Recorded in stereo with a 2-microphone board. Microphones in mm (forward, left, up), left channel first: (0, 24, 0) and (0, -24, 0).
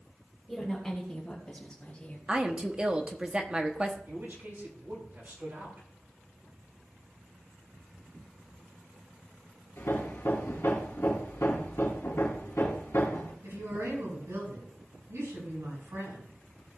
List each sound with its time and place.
0.5 s a woman speaking: 5° right (ahead or behind), 2.5 m; by 2.2 s 35° left (ahead or behind), 3.5 m
2.3 s a woman speaking: 25° right (ahead or behind), 1.2 m
4.0 s a man speaking: 50° right (ahead or behind), 6 m
9.8 s hammering: 65° left (ahead or behind), 3 m
13.4 s a woman speaking: 80° right, 7 m